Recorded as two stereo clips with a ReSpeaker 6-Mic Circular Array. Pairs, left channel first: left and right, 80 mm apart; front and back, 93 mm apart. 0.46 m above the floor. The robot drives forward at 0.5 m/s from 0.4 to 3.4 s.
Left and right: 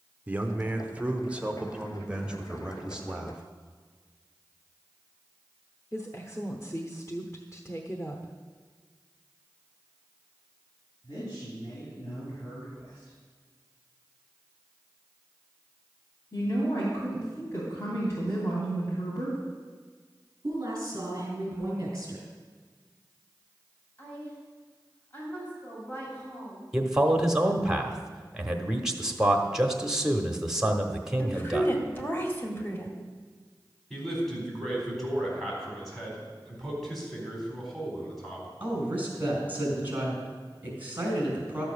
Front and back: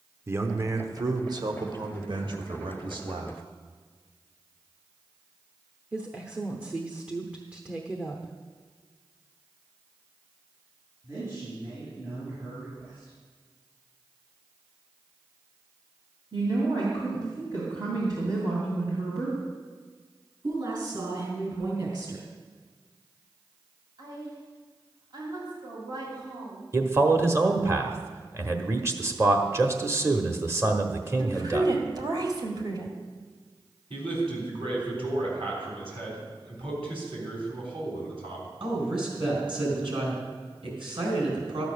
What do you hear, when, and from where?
0.3 s a man speaking: 145° right, 0.9 m; by 3.4 s 170° right, 2 m
5.9 s a woman speaking: 110° left, 0.9 m
11.0 s a man speaking: 125° left, 6 m
16.3 s a woman speaking: 140° left, 2.5 m
20.4 s a woman speaking: 140° right, 4 m
24.0 s a woman speaking: 150° left, 2.5 m
26.7 s a man speaking: 165° right, 1.1 m
31.2 s a woman speaking: 150° left, 1.9 m
33.9 s a man speaking: 175° left, 4 m
38.6 s a woman speaking: 160° right, 3.5 m